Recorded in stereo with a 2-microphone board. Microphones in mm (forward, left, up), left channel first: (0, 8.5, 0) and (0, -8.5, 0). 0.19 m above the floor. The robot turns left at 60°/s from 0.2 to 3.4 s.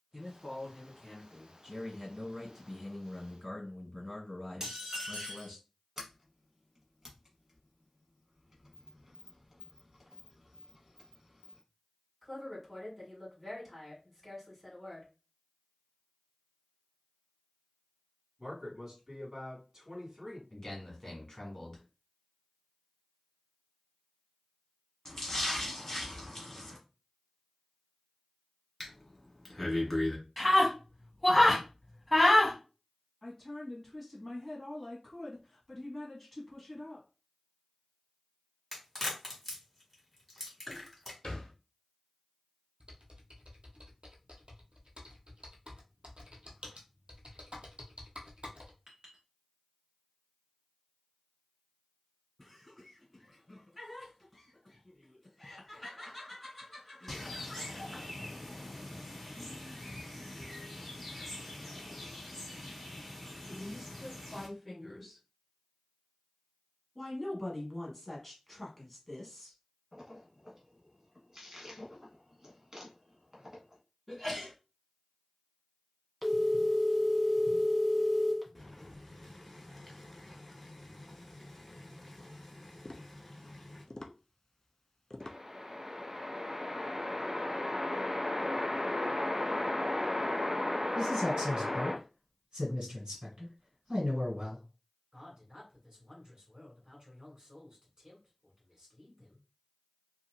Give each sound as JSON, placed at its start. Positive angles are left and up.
{"t": 0.1, "sound": "a man speaking", "azimuth_deg": -140, "distance_m": 1.1}
{"t": 1.6, "sound": "a man speaking", "azimuth_deg": -55, "distance_m": 2.0}
{"t": 4.6, "sound": "dishes clattering", "side_deg": -30, "distance_m": 1.7}
{"t": 6.0, "sound": "a sliding door", "side_deg": -20, "distance_m": 1.0}
{"t": 12.2, "sound": "a woman speaking", "side_deg": -5, "distance_m": 2.0}
{"t": 18.4, "sound": "a man speaking", "side_deg": -20, "distance_m": 1.9}
{"t": 20.5, "sound": "a man speaking", "side_deg": 40, "distance_m": 1.2}
{"t": 25.1, "sound": "a splash", "side_deg": 25, "distance_m": 1.2}
{"t": 28.8, "sound": "breathing", "side_deg": 15, "distance_m": 1.1}
{"t": 30.4, "sound": "a scream", "side_deg": 0, "distance_m": 1.1}
{"t": 33.2, "sound": "a woman speaking", "side_deg": 10, "distance_m": 1.8}
{"t": 38.7, "sound": "a crack", "side_deg": 0, "distance_m": 1.5}
{"t": 41.2, "sound": "a thud", "side_deg": 55, "distance_m": 0.9}
{"t": 42.8, "sound": "typing on a keyboard", "side_deg": -80, "distance_m": 0.9}
{"t": 48.9, "sound": "a clink", "side_deg": -35, "distance_m": 1.5}
{"t": 52.4, "sound": "laughter", "side_deg": 5, "distance_m": 2.0}
{"t": 57.1, "sound": "a bird", "side_deg": 15, "distance_m": 1.8}
{"t": 63.5, "sound": "a woman speaking", "side_deg": 5, "distance_m": 1.8}
{"t": 67.0, "sound": "a woman speaking", "side_deg": 10, "distance_m": 1.2}
{"t": 69.9, "sound": "a splash", "side_deg": -25, "distance_m": 1.1}
{"t": 74.1, "sound": "a sneeze", "side_deg": 5, "distance_m": 1.7}
{"t": 76.2, "sound": "a phone ringing", "side_deg": 5, "distance_m": 0.9}
{"t": 78.5, "sound": "boiling", "side_deg": 10, "distance_m": 0.8}
{"t": 82.8, "sound": "tapping", "side_deg": 45, "distance_m": 0.5}
{"t": 85.2, "sound": "a whoosh", "side_deg": -40, "distance_m": 0.7}
{"t": 91.0, "sound": "a man speaking", "side_deg": -45, "distance_m": 2.0}
{"t": 95.1, "sound": "a man speaking", "side_deg": -40, "distance_m": 1.7}